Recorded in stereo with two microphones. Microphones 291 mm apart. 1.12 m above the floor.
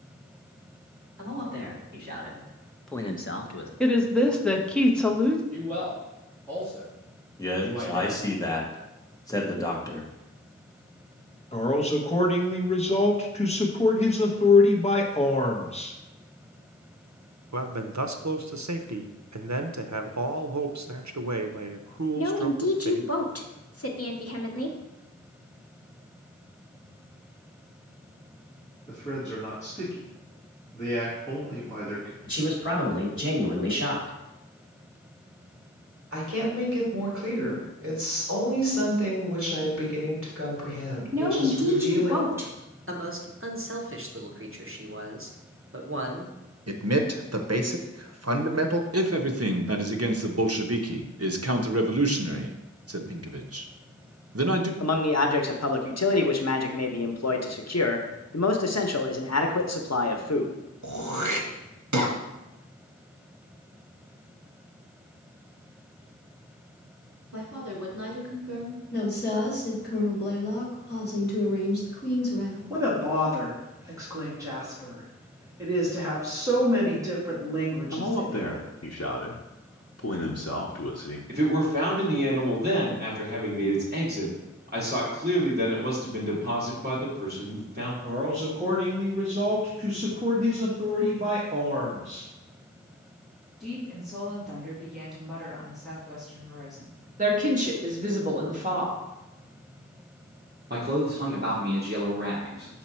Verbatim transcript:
"Come on up there," he shouted, pointing himself to his It is this that Keats alludes "Do well, also." "Yes, I see that," said the doctor. Charles accordingly resolved to support his authority by arms. To have been thus close to safety, and then to have all hope snatched away by a cruel no, stroke indeed of fate. You won't, said Anne vehemently. The threads are not sticky. They act only by their... She was probably genuinely shocked. I can't make it more clear. It's only something which I'm beginning to comprehend. No, which is indeed you won't. A most unselfish little creature she was, but one... Admit the basic, fundamental... If everything that is against the Bolsheviki is counter-revolutionary, said Pinkovich, then I do... Among the objects of public utility which magic may be employed to secure, the most essential is an adequate supply of food. My father would neither confirm... No, sir, said Colonel Blaylock, pausing to arrange the Queen's wrap. What a bother, exclaimed Jasper. It is to have so many different languages. Come up there, he shouted, pulling himself to a seat. If it were found in the animal then, after having made its exit, I saw clearly that it must have been deposited by the person who found it. Charles accordingly resolved to support his authority by arms. Deep and sullen thunder began to mutter on the southwestern horizon. Their kinship is visible in the fog. My clothes hung about me as yellow rags.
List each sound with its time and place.
1.2 s a man speaking: 40° right (ahead or behind), 3 m; by 3.7 s 75° left (ahead or behind), 1.0 m
3.8 s a woman speaking: 5° left (ahead or behind), 0.9 m
5.5 s a man speaking: 5° left (ahead or behind), 2.5 m
7.4 s a man speaking: 10° left (ahead or behind), 1.2 m
11.5 s a man speaking: 20° left (ahead or behind), 1.1 m
17.5 s a man speaking: 70° right (ahead or behind), 0.6 m
22.2 s a woman speaking: 50° left (ahead or behind), 0.9 m
28.9 s a man speaking: 20° left (ahead or behind), 2.0 m
32.2 s a man speaking: 45° left (ahead or behind), 2.5 m
36.1 s a woman speaking: 45° right (ahead or behind), 3 m
41.1 s a woman speaking: 10° right (ahead or behind), 2 m
42.9 s a man speaking: 45° right (ahead or behind), 1.0 m
46.7 s a man speaking: 60° right (ahead or behind), 0.8 m
48.9 s a man speaking: 55° right (ahead or behind), 0.8 m
54.8 s a man speaking: 60° left (ahead or behind), 0.7 m
60.8 s throat clearing: 75° right (ahead or behind), 0.9 m
67.3 s a woman speaking: 60° right (ahead or behind), 2.5 m
68.9 s a woman speaking: 30° left (ahead or behind), 2.5 m
72.7 s a woman speaking: 10° right (ahead or behind), 2 m
77.9 s a man speaking: 55° left (ahead or behind), 0.7 m
81.3 s a man speaking: 35° right (ahead or behind), 2 m
88.0 s a man speaking: 25° right (ahead or behind), 1.3 m
93.6 s a woman speaking: centre (ahead or behind), 2 m
97.2 s a woman speaking: 25° right (ahead or behind), 1.3 m
100.7 s a man speaking: 35° right (ahead or behind), 1.2 m